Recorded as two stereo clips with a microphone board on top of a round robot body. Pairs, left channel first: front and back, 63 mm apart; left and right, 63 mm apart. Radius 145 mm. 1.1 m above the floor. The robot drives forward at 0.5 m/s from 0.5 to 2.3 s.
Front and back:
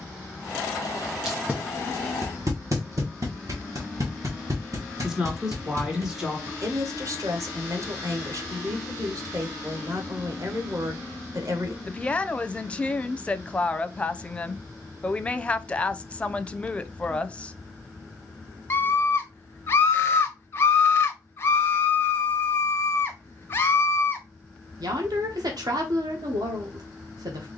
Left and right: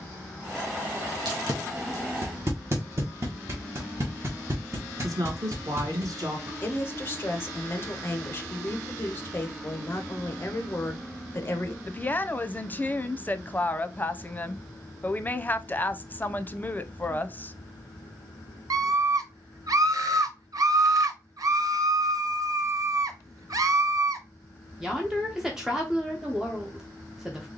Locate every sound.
1.2 s tape being pulled: 95° right, 0.6 m; by 6.0 s 140° right, 0.8 m
5.0 s a woman speaking: 100° right, 1.8 m
6.6 s a woman speaking: 145° left, 1.0 m
11.8 s a woman speaking: 55° left, 0.6 m
18.7 s a scream: 55° right, 0.7 m
24.8 s a woman speaking: 170° right, 0.8 m